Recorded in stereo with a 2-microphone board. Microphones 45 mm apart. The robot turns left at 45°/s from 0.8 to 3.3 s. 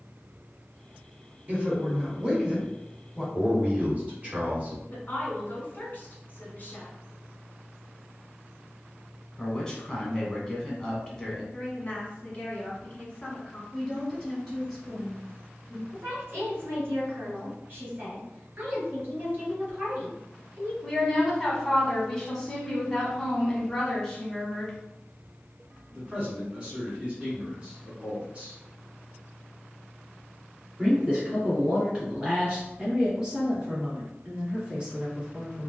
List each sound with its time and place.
1.5 s a woman speaking: 25° right (ahead or behind), 1.4 m; by 3.2 s 10° right (ahead or behind), 1.4 m
3.3 s a man speaking: 35° right (ahead or behind), 1.4 m
4.9 s a woman speaking: 40° left (ahead or behind), 1.3 m
9.4 s a man speaking: 15° left (ahead or behind), 1.1 m
11.5 s a woman speaking: 25° left (ahead or behind), 1.3 m
13.7 s a woman speaking: 5° left (ahead or behind), 1.5 m
15.9 s a woman speaking: 45° right (ahead or behind), 1.9 m
20.8 s a woman speaking: 10° left (ahead or behind), 1.0 m
25.9 s a man speaking: 20° right (ahead or behind), 1.3 m
30.8 s a man speaking: 30° right (ahead or behind), 1.5 m
32.8 s a woman speaking: 20° right (ahead or behind), 1.3 m